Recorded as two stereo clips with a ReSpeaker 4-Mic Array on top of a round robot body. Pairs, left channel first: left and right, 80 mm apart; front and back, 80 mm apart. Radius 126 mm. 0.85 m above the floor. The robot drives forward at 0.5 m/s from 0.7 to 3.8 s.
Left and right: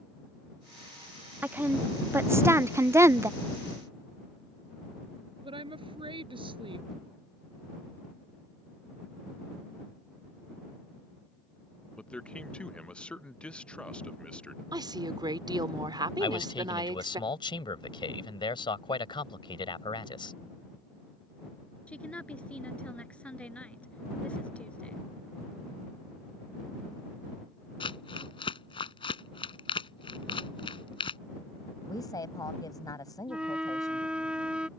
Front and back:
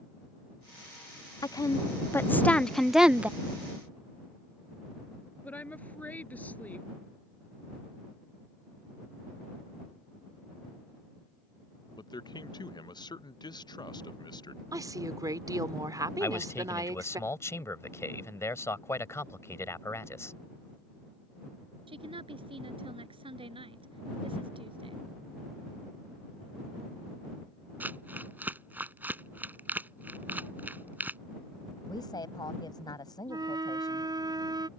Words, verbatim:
I can but stand condemned then. But I'm afraid to sleep. But there came to him a certain distrust of Mister I see a great deal more happiness than I was taken than I into a small chamber of the cave, and there saw quite a complicated apparatus. She cannot be seen until next Sunday night. This is Tuesday. We say Paul gives not a single quotation.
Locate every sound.
1.4 s a woman speaking: 25° right; by 3.3 s 120° right
5.4 s a woman speaking: 70° right
12.0 s a man speaking: 15° left
14.7 s a woman speaking: 130° right
16.2 s a man speaking: 60° left
21.9 s a woman speaking: 165° left
27.8 s crumpling: 110° left
31.9 s a woman speaking: 40° left
33.3 s a flute: 165° right